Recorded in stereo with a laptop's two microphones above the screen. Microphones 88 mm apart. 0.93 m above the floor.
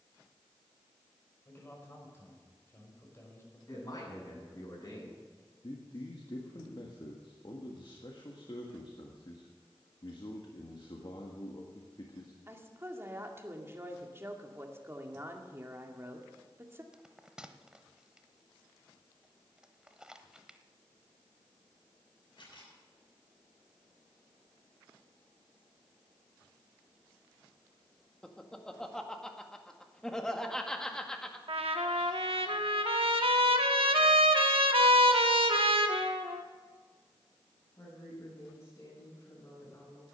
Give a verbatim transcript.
It might have been preordained. Did these different methods, under the special circumstances, result in the survival of the fittest? I suppose I ought to enjoy the joke of what's going on here, I wrote, but some... Marguerite remained standing for a moment on the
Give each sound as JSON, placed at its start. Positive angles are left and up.
{"t": 1.4, "sound": "a man speaking", "side_deg": 25, "distance_m": 5.5}
{"t": 3.7, "sound": "a man speaking", "side_deg": 40, "distance_m": 7.0}
{"t": 5.6, "sound": "a man speaking", "side_deg": 60, "distance_m": 1.5}
{"t": 12.5, "sound": "a woman speaking", "side_deg": -30, "distance_m": 2.0}
{"t": 16.9, "sound": "a bell", "side_deg": -10, "distance_m": 0.8}
{"t": 22.4, "sound": "a camera shutter", "side_deg": 65, "distance_m": 7.5}
{"t": 28.2, "sound": "laughter", "side_deg": 5, "distance_m": 1.8}
{"t": 31.5, "sound": "a trumpet", "side_deg": -80, "distance_m": 1.2}
{"t": 37.8, "sound": "a woman speaking", "side_deg": 40, "distance_m": 6.0}